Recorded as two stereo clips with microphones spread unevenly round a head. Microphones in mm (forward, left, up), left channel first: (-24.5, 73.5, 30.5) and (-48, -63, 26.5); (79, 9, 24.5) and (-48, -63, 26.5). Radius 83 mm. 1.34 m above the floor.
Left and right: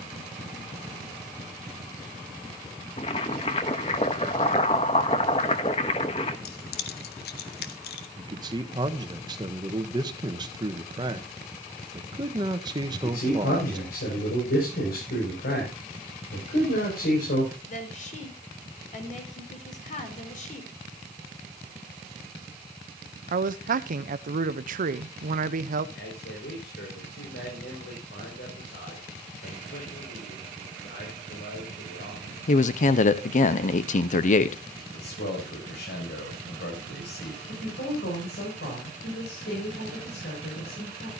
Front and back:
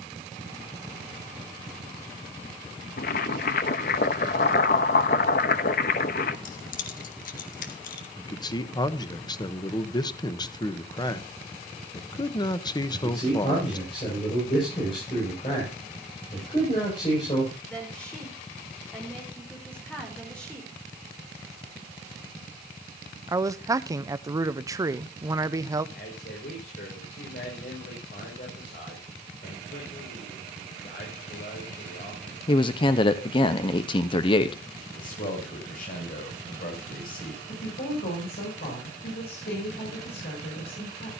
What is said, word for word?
He could see objects at a little distance through the crack, but could not see so far. See objects at a little distance through the crack, but could not see so. Then the sheep, and making with his hand on the sheep. I was hacking at the root of a tree when I beheld. As they reached her, the two men nimbly climbed up the side, and quickly dived below to the office. He was a candidate again in eighteen thirty-eight. It swelled to a crescendo and brought to a seat. But before going so far, he was stayed under the shelter of some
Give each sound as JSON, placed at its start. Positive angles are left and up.
{"t": 3.0, "sound": "boiling", "azimuth_deg": 30, "distance_m": 0.8}
{"t": 6.5, "sound": "keys jangling", "azimuth_deg": 70, "distance_m": 1.1}
{"t": 8.2, "sound": "a man speaking", "azimuth_deg": -35, "distance_m": 1.1}
{"t": 12.9, "sound": "a man speaking", "azimuth_deg": 90, "distance_m": 6.0}
{"t": 17.7, "sound": "a woman speaking", "azimuth_deg": 115, "distance_m": 3.5}
{"t": 23.3, "sound": "a man speaking", "azimuth_deg": -85, "distance_m": 0.6}
{"t": 25.9, "sound": "a man speaking", "azimuth_deg": 65, "distance_m": 5.5}
{"t": 32.5, "sound": "a man speaking", "azimuth_deg": 80, "distance_m": 0.7}
{"t": 34.9, "sound": "a man speaking", "azimuth_deg": 70, "distance_m": 8.0}
{"t": 37.5, "sound": "a woman speaking", "azimuth_deg": 60, "distance_m": 6.5}